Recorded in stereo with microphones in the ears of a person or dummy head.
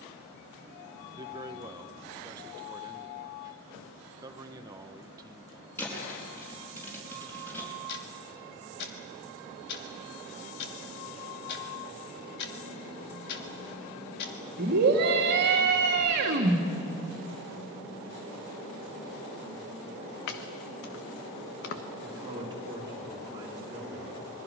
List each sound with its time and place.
1.2 s a man speaking: 20° right (ahead or behind), 1.2 m
5.8 s a thud: 15° left (ahead or behind), 6 m
7.9 s ticking: 55° left (ahead or behind), 2 m
14.6 s a scream: 55° right (ahead or behind), 2.5 m
20.3 s chopping: 55° left (ahead or behind), 1.3 m
22.0 s a man speaking: 20° right (ahead or behind), 5 m